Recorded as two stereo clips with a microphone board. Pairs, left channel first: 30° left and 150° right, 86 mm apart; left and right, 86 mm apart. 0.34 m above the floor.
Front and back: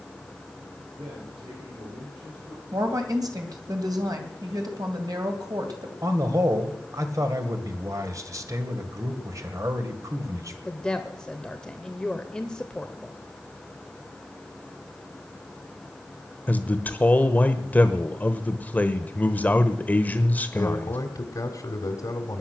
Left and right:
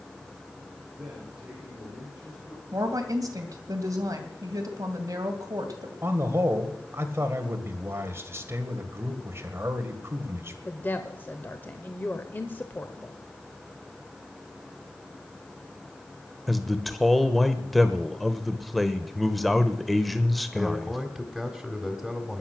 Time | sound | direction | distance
1.0 | a man speaking | 165° right | 7 m
2.7 | a woman speaking | 125° right | 2.5 m
6.0 | a man speaking | 135° right | 1.6 m
10.7 | a woman speaking | 95° left | 0.9 m
16.5 | a man speaking | straight ahead | 1.0 m
20.6 | a man speaking | 5° left | 1.6 m